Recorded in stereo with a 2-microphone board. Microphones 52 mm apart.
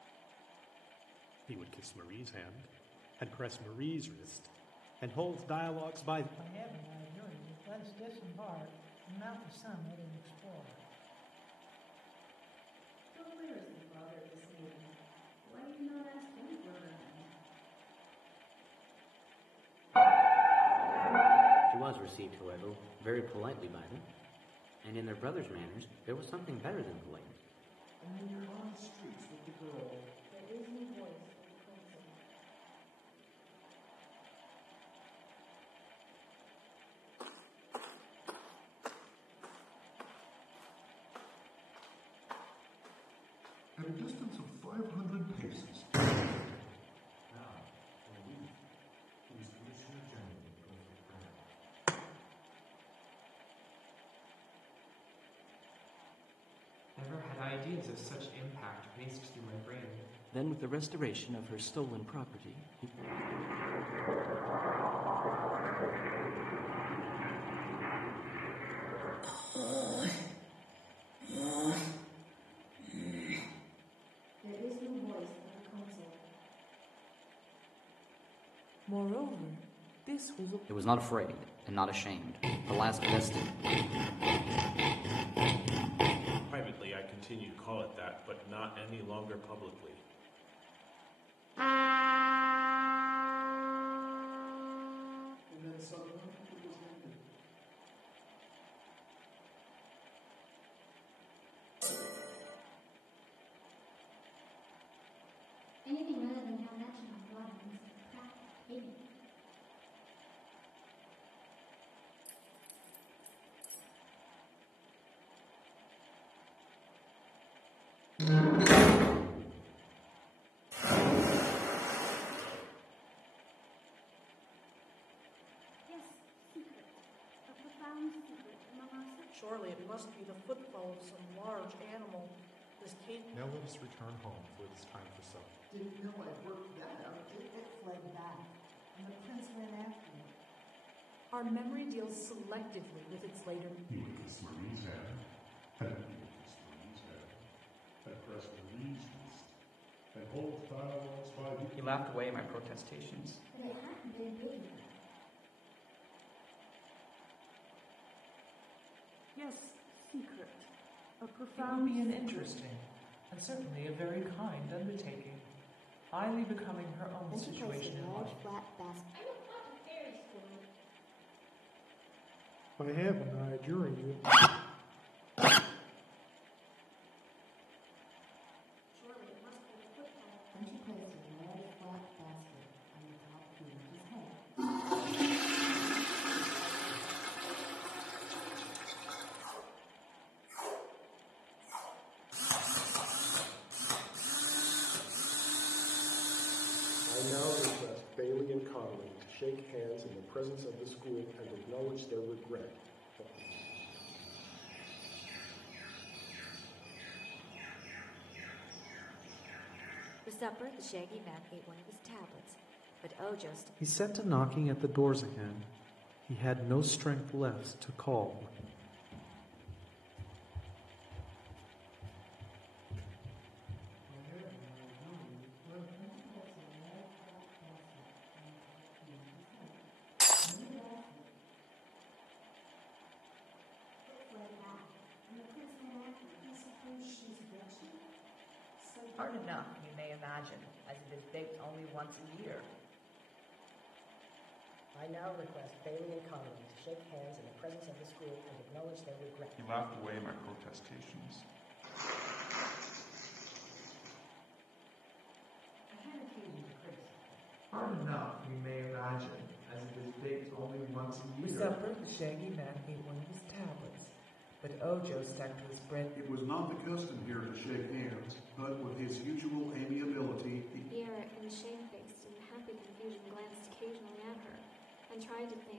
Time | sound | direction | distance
1.5 | a man speaking | 25° left (ahead or behind) | 0.8 m
6.4 | a man speaking | 10° left (ahead or behind) | 2.5 m
13.2 | a woman speaking | 15° right (ahead or behind) | 6.5 m
19.9 | a fire alarm | 25° left (ahead or behind) | 7 m
21.7 | a man speaking | 25° right (ahead or behind) | 1.1 m
28.0 | a man speaking | 70° right (ahead or behind) | 8 m
30.3 | a woman speaking | 55° right (ahead or behind) | 2.5 m
37.2 | footsteps | 50° right (ahead or behind) | 0.7 m
43.8 | a man speaking | 25° right (ahead or behind) | 5 m
45.9 | a gunshot | 70° right (ahead or behind) | 2.5 m
47.3 | a man speaking | 35° left (ahead or behind) | 6 m
51.9 | chopping | 40° right (ahead or behind) | 0.9 m
57.0 | a man speaking | 15° left (ahead or behind) | 3.5 m
60.3 | a man speaking | 20° left (ahead or behind) | 0.7 m
63.0 | boiling | 65° right (ahead or behind) | 6.5 m
69.2 | breathing | 30° right (ahead or behind) | 2.5 m
74.4 | a woman speaking | 80° right | 5 m
78.9 | a woman speaking | 35° left (ahead or behind) | 1.0 m
80.7 | a man speaking | 5° right (ahead or behind) | 0.7 m
82.4 | sawing | 20° right (ahead or behind) | 1.3 m
86.5 | a man speaking | 5° left (ahead or behind) | 1.7 m
91.6 | a trumpet | 30° right (ahead or behind) | 1.0 m
95.5 | a woman speaking | 50° right (ahead or behind) | 7 m
101.8 | a chime | 60° right (ahead or behind) | 1.7 m
105.8 | a woman speaking | 20° left (ahead or behind) | 8 m
112.2 | keys jangling | 30° right (ahead or behind) | 2 m
118.2 | a door slam | 25° left (ahead or behind) | 4.5 m
120.7 | a splash | 75° right (ahead or behind) | 7.5 m
125.9 | a woman speaking | 20° left (ahead or behind) | 1.3 m
129.3 | a woman speaking | 5° right (ahead or behind) | 2 m
133.3 | a man speaking | centre (ahead or behind) | 1.2 m
135.7 | a woman speaking | 70° right (ahead or behind) | 4.5 m
137.5 | a woman speaking | 65° right (ahead or behind) | 3.5 m
141.3 | a woman speaking | 50° right (ahead or behind) | 1.8 m
143.9 | a man speaking | 65° right (ahead or behind) | 3 m
146.1 | a man speaking | centre (ahead or behind) | 9.5 m
151.8 | a man speaking | 25° left (ahead or behind) | 1.9 m
153.5 | a woman speaking | 55° left (ahead or behind) | 2.5 m
159.4 | a woman speaking | 25° right (ahead or behind) | 1.0 m
161.6 | a woman speaking | 30° right (ahead or behind) | 3 m
167.3 | a woman speaking | 10° right (ahead or behind) | 1.2 m
169.1 | a woman speaking | 10° left (ahead or behind) | 8.5 m
172.8 | a man speaking | 25° left (ahead or behind) | 1.4 m
174.2 | a zipper | 35° left (ahead or behind) | 0.5 m
178.9 | a woman speaking | centre (ahead or behind) | 5 m
180.5 | a woman speaking | 35° right (ahead or behind) | 4 m
184.6 | a toilet flushing | 20° right (ahead or behind) | 1.6 m
189.4 | tape being pulled | 40° left (ahead or behind) | 4.5 m
192.3 | a drill | 80° right | 3.5 m
197.1 | a man speaking | 30° left (ahead or behind) | 1.6 m
203.3 | a bird | 25° right (ahead or behind) | 6 m
210.3 | a woman speaking | 15° left (ahead or behind) | 1.0 m
213.8 | a man speaking | 25° left (ahead or behind) | 0.8 m
218.6 | a cupboard door | 15° right (ahead or behind) | 2.5 m
224.1 | a man speaking | 75° right (ahead or behind) | 4.5 m
226.0 | a woman speaking | 50° left (ahead or behind) | 4.5 m
230.2 | breaking glass | 10° right (ahead or behind) | 0.6 m
234.1 | a woman speaking | 60° right (ahead or behind) | 6.5 m
236.4 | a woman speaking | 80° right | 7 m
239.2 | a woman speaking | 30° right (ahead or behind) | 1.9 m
244.9 | a man speaking | 20° right (ahead or behind) | 2.5 m
249.6 | a man speaking | 10° left (ahead or behind) | 2.5 m
251.8 | crumpling | 70° right (ahead or behind) | 4.5 m
255.9 | a man speaking | 5° right (ahead or behind) | 6 m
257.7 | a woman speaking | 65° right (ahead or behind) | 5 m
261.4 | a woman speaking | 30° left (ahead or behind) | 1.8 m
266.1 | a man speaking | 40° left (ahead or behind) | 3.5 m
270.9 | a woman speaking | 15° left (ahead or behind) | 1.6 m